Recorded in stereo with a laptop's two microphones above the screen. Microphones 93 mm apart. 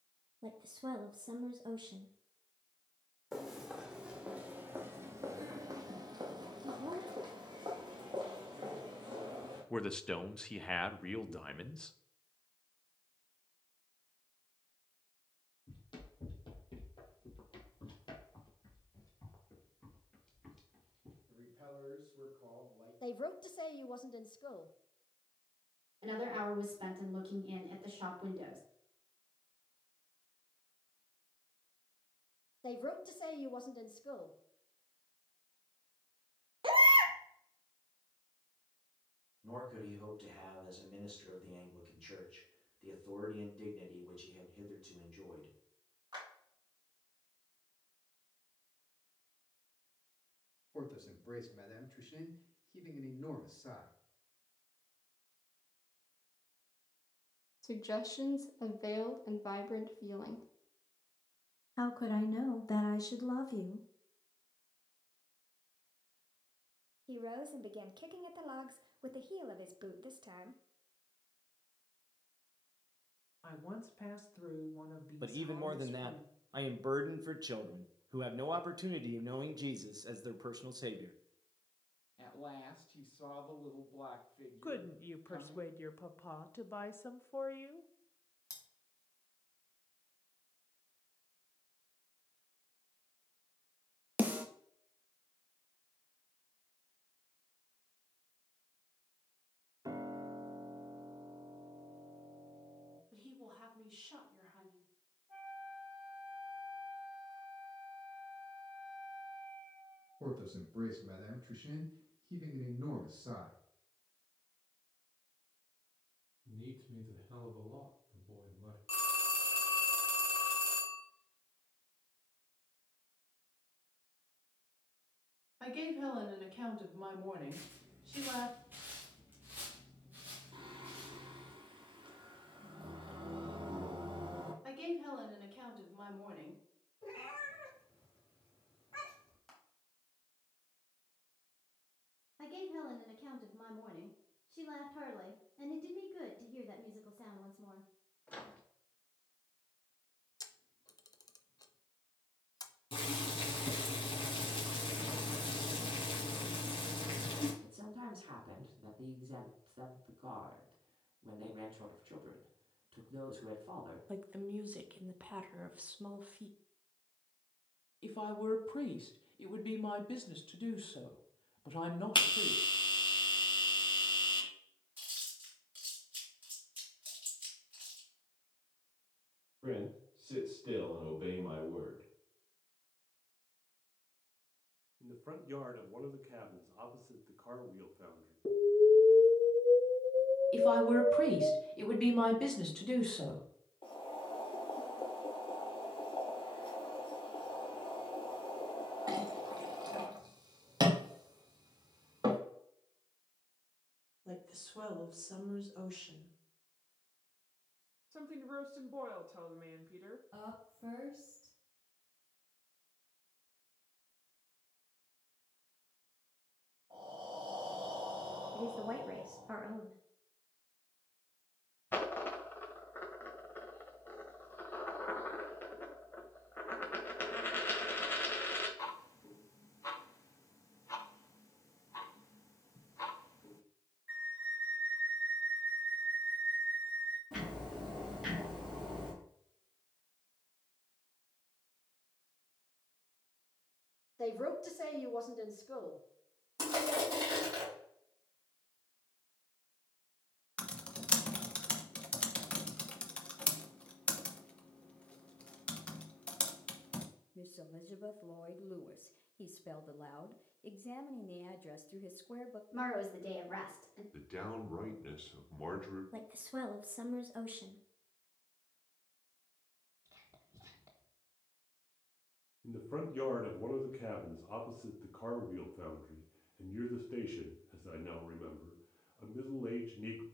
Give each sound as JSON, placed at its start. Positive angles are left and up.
{"t": 0.4, "sound": "a woman speaking", "side_deg": -55, "distance_m": 0.7}
{"t": 3.3, "sound": "footsteps", "side_deg": 0, "distance_m": 1.8}
{"t": 9.7, "sound": "a man speaking", "side_deg": 10, "distance_m": 0.7}
{"t": 15.7, "sound": "running footsteps", "side_deg": 60, "distance_m": 3.0}
{"t": 21.3, "sound": "a man speaking", "side_deg": -45, "distance_m": 4.0}
{"t": 23.0, "sound": "a woman speaking", "side_deg": 55, "distance_m": 0.7}
{"t": 26.0, "sound": "a woman speaking", "side_deg": -70, "distance_m": 2.5}
{"t": 32.6, "sound": "a woman speaking", "side_deg": 55, "distance_m": 1.1}
{"t": 36.6, "sound": "a baby crying", "side_deg": -65, "distance_m": 1.0}
{"t": 39.4, "sound": "a man speaking", "side_deg": -5, "distance_m": 3.0}
{"t": 46.1, "sound": "a clap", "side_deg": -50, "distance_m": 2.5}
{"t": 50.7, "sound": "a man speaking", "side_deg": 45, "distance_m": 2.5}
{"t": 57.6, "sound": "a woman speaking", "side_deg": 40, "distance_m": 0.8}
{"t": 61.8, "sound": "a woman speaking", "side_deg": 40, "distance_m": 0.7}
{"t": 67.1, "sound": "a woman speaking", "side_deg": -55, "distance_m": 0.7}
{"t": 73.4, "sound": "a woman speaking", "side_deg": 30, "distance_m": 1.6}
{"t": 75.2, "sound": "a man speaking", "side_deg": -45, "distance_m": 0.7}
{"t": 82.2, "sound": "a woman speaking", "side_deg": 70, "distance_m": 1.6}
{"t": 84.6, "sound": "a woman speaking", "side_deg": 25, "distance_m": 0.5}
{"t": 88.5, "sound": "cutlery clinking", "side_deg": 40, "distance_m": 1.6}
{"t": 94.2, "sound": "a snare drum", "side_deg": -20, "distance_m": 0.6}
{"t": 99.8, "sound": "a piano", "side_deg": -40, "distance_m": 0.6}
{"t": 103.1, "sound": "a woman speaking", "side_deg": -5, "distance_m": 2.5}
{"t": 105.3, "sound": "a flute", "side_deg": -10, "distance_m": 3.0}
{"t": 110.2, "sound": "a man speaking", "side_deg": -45, "distance_m": 1.4}
{"t": 116.5, "sound": "a man speaking", "side_deg": -65, "distance_m": 3.5}
{"t": 118.9, "sound": "a phone ringing", "side_deg": 85, "distance_m": 2.0}
{"t": 125.6, "sound": "a woman speaking", "side_deg": -10, "distance_m": 3.5}
{"t": 127.5, "sound": "footsteps", "side_deg": -25, "distance_m": 1.1}
{"t": 130.5, "sound": "singing", "side_deg": -65, "distance_m": 1.6}
{"t": 134.6, "sound": "a woman speaking", "side_deg": -10, "distance_m": 3.0}
{"t": 137.0, "sound": "a cat meowing", "side_deg": 80, "distance_m": 3.0}
{"t": 139.5, "sound": "crushing", "side_deg": 5, "distance_m": 1.8}
{"t": 142.4, "sound": "a woman speaking", "side_deg": 15, "distance_m": 1.1}
{"t": 148.3, "sound": "a microwave", "side_deg": 15, "distance_m": 1.6}
{"t": 150.4, "sound": "a camera shutter", "side_deg": 45, "distance_m": 0.7}
{"t": 152.9, "sound": "boiling", "side_deg": 70, "distance_m": 2.0}
{"t": 157.6, "sound": "a woman speaking", "side_deg": -70, "distance_m": 2.5}
{"t": 164.1, "sound": "a woman speaking", "side_deg": -15, "distance_m": 0.7}
{"t": 168.0, "sound": "a woman speaking", "side_deg": 75, "distance_m": 1.2}
{"t": 172.2, "sound": "a bell", "side_deg": 55, "distance_m": 0.9}
{"t": 175.0, "sound": "chewing", "side_deg": -20, "distance_m": 3.5}
{"t": 179.6, "sound": "a man speaking", "side_deg": -45, "distance_m": 3.5}
{"t": 185.0, "sound": "a man speaking", "side_deg": -30, "distance_m": 1.2}
{"t": 188.4, "sound": "an explosion", "side_deg": 50, "distance_m": 3.0}
{"t": 190.5, "sound": "a woman speaking", "side_deg": 5, "distance_m": 1.5}
{"t": 193.8, "sound": "boiling", "side_deg": 75, "distance_m": 1.3}
{"t": 199.1, "sound": "a clink", "side_deg": -45, "distance_m": 1.0}
{"t": 204.2, "sound": "a woman speaking", "side_deg": -5, "distance_m": 2.0}
{"t": 208.1, "sound": "a woman speaking", "side_deg": -15, "distance_m": 1.2}
{"t": 210.3, "sound": "a woman speaking", "side_deg": -30, "distance_m": 1.5}
{"t": 216.9, "sound": "breathing", "side_deg": -55, "distance_m": 2.5}
{"t": 218.5, "sound": "a woman speaking", "side_deg": -15, "distance_m": 0.8}
{"t": 221.9, "sound": "a dropped coin", "side_deg": 25, "distance_m": 1.2}
{"t": 228.8, "sound": "ticking", "side_deg": 35, "distance_m": 0.9}
{"t": 234.1, "sound": "a flute", "side_deg": -15, "distance_m": 1.7}
{"t": 237.3, "sound": "ticking", "side_deg": -5, "distance_m": 2.5}
{"t": 244.2, "sound": "a woman speaking", "side_deg": 40, "distance_m": 2.5}
{"t": 246.6, "sound": "crushing", "side_deg": -40, "distance_m": 4.0}
{"t": 250.6, "sound": "typing on a keyboard", "side_deg": 15, "distance_m": 0.9}
{"t": 257.4, "sound": "a woman speaking", "side_deg": 20, "distance_m": 0.7}
{"t": 262.7, "sound": "a woman speaking", "side_deg": 35, "distance_m": 2.5}
{"t": 264.1, "sound": "a man speaking", "side_deg": 10, "distance_m": 1.9}
{"t": 266.1, "sound": "a woman speaking", "side_deg": -20, "distance_m": 0.9}
{"t": 270.1, "sound": "whispering", "side_deg": -30, "distance_m": 1.3}
{"t": 272.6, "sound": "a man speaking", "side_deg": 20, "distance_m": 0.9}